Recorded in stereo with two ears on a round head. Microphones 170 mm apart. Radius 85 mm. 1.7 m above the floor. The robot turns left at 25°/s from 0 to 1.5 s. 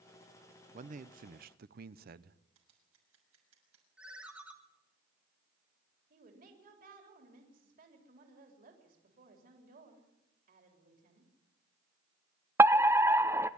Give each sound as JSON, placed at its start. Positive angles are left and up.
{"t": 0.7, "sound": "a man speaking", "side_deg": -40, "distance_m": 0.7}
{"t": 2.5, "sound": "scissors", "side_deg": -80, "distance_m": 6.5}
{"t": 4.0, "sound": "a ringtone", "side_deg": -5, "distance_m": 2.0}
{"t": 6.1, "sound": "a woman speaking", "side_deg": -45, "distance_m": 3.5}
{"t": 12.6, "sound": "a fire alarm", "side_deg": -15, "distance_m": 0.6}